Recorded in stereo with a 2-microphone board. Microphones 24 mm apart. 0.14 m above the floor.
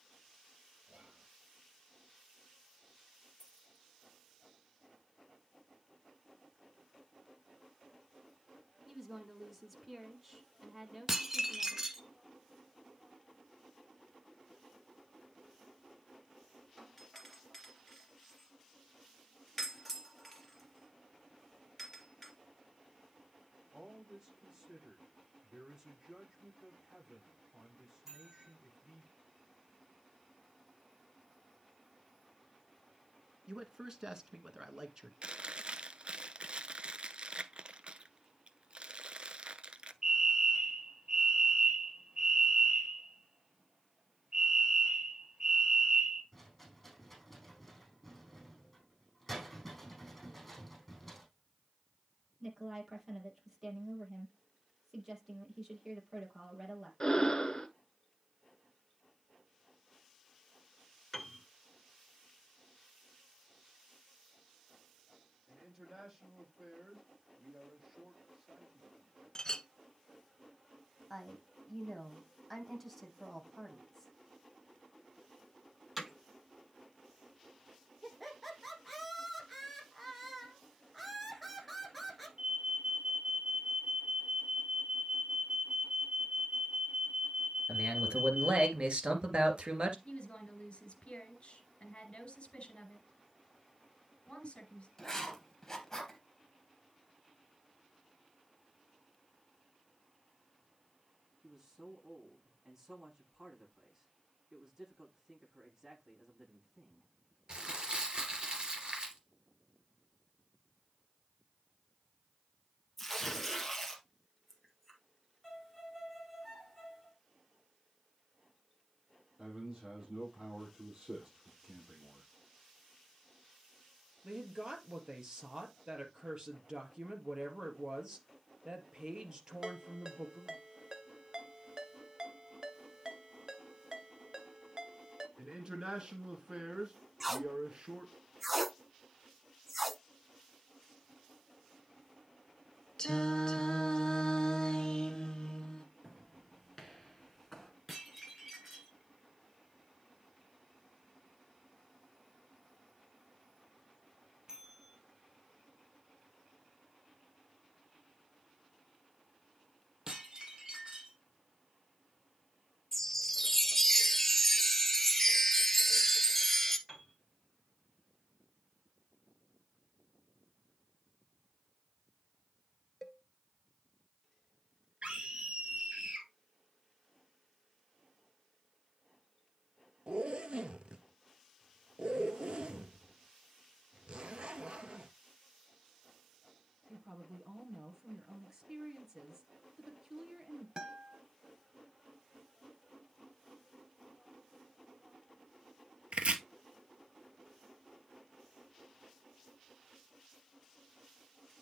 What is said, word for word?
He was going to lose his peerage and had no suspicion of it. All this considered, there is a judgment of heaven on this nation if we... You at first asked me whether I liked your... Nikolai Parfenovich was standing over him, suggesting that he should hear the protocol read aloud. In international affairs, we are a short-sighted. I, you know, I'm interested for all parties. A man with a wooden leg may stump about through much... He was going to lose his peerage, and had no suspicion of it. One circumstance... He was so old, and so much a part of the place, it was difficult to think of her exactly as a living thing. Evans has no power to assist with camping work. They had got what they sought, that accursed document, whatever it was, that page torn from the book of... In international affairs, we are a short... Time. Probably all know from your own experiences the peculiar and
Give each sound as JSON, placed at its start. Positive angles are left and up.
{"t": 0.9, "sound": "whispering", "side_deg": -60, "distance_m": 2.5}
{"t": 3.4, "sound": "a dropped coin", "side_deg": -30, "distance_m": 6.5}
{"t": 8.9, "sound": "a woman speaking", "side_deg": -5, "distance_m": 1.2}
{"t": 11.1, "sound": "dishes clattering", "side_deg": -20, "distance_m": 0.8}
{"t": 16.8, "sound": "a doorbell", "side_deg": -5, "distance_m": 3.0}
{"t": 23.7, "sound": "a man speaking", "side_deg": -30, "distance_m": 7.5}
{"t": 28.1, "sound": "a bell", "side_deg": -15, "distance_m": 5.0}
{"t": 33.5, "sound": "a man speaking", "side_deg": -30, "distance_m": 1.1}
{"t": 35.2, "sound": "chewing", "side_deg": -50, "distance_m": 0.5}
{"t": 40.0, "sound": "a fire alarm", "side_deg": -35, "distance_m": 4.5}
{"t": 46.3, "sound": "a rattle", "side_deg": 0, "distance_m": 4.0}
{"t": 52.4, "sound": "a woman speaking", "side_deg": -20, "distance_m": 3.5}
{"t": 57.0, "sound": "breathing", "side_deg": 30, "distance_m": 1.1}
{"t": 61.1, "sound": "a piano", "side_deg": 15, "distance_m": 1.1}
{"t": 65.5, "sound": "a man speaking", "side_deg": -25, "distance_m": 5.5}
{"t": 69.3, "sound": "a clink", "side_deg": 30, "distance_m": 0.8}
{"t": 71.1, "sound": "a woman speaking", "side_deg": -5, "distance_m": 5.0}
{"t": 76.0, "sound": "hammering", "side_deg": -10, "distance_m": 8.0}
{"t": 78.0, "sound": "laughter", "side_deg": -5, "distance_m": 5.5}
{"t": 82.4, "sound": "an alarm", "side_deg": -35, "distance_m": 3.5}
{"t": 87.7, "sound": "a man speaking", "side_deg": -55, "distance_m": 2.0}
{"t": 90.0, "sound": "a woman speaking", "side_deg": 45, "distance_m": 2.5}
{"t": 95.0, "sound": "writing", "side_deg": 15, "distance_m": 3.0}
{"t": 101.4, "sound": "a man speaking", "side_deg": -30, "distance_m": 8.5}
{"t": 107.5, "sound": "crumpling", "side_deg": -45, "distance_m": 3.0}
{"t": 113.0, "sound": "tearing paper", "side_deg": -5, "distance_m": 2.0}
{"t": 115.4, "sound": "a violin", "side_deg": 0, "distance_m": 3.0}
{"t": 119.4, "sound": "a man speaking", "side_deg": -35, "distance_m": 4.0}
{"t": 124.2, "sound": "a woman speaking", "side_deg": -35, "distance_m": 2.5}
{"t": 129.6, "sound": "a ringtone", "side_deg": -30, "distance_m": 1.0}
{"t": 135.4, "sound": "a man speaking", "side_deg": -30, "distance_m": 1.2}
{"t": 137.2, "sound": "tape being pulled", "side_deg": -5, "distance_m": 0.5}
{"t": 143.0, "sound": "singing", "side_deg": 30, "distance_m": 1.1}
{"t": 146.0, "sound": "footsteps", "side_deg": 0, "distance_m": 4.5}
{"t": 147.9, "sound": "dishes clattering", "side_deg": -10, "distance_m": 7.0}
{"t": 154.5, "sound": "a bell", "side_deg": -35, "distance_m": 3.5}
{"t": 160.1, "sound": "dishes clattering", "side_deg": -30, "distance_m": 3.0}
{"t": 162.9, "sound": "a chime", "side_deg": 15, "distance_m": 0.9}
{"t": 166.9, "sound": "a piano", "side_deg": 0, "distance_m": 4.0}
{"t": 173.0, "sound": "a cowbell", "side_deg": 10, "distance_m": 0.9}
{"t": 175.0, "sound": "a scream", "side_deg": -50, "distance_m": 1.6}
{"t": 180.1, "sound": "a zipper", "side_deg": -50, "distance_m": 0.7}
{"t": 186.9, "sound": "a woman speaking", "side_deg": -20, "distance_m": 2.5}
{"t": 190.8, "sound": "a guitar", "side_deg": -30, "distance_m": 1.4}
{"t": 196.1, "sound": "chopping", "side_deg": -60, "distance_m": 1.0}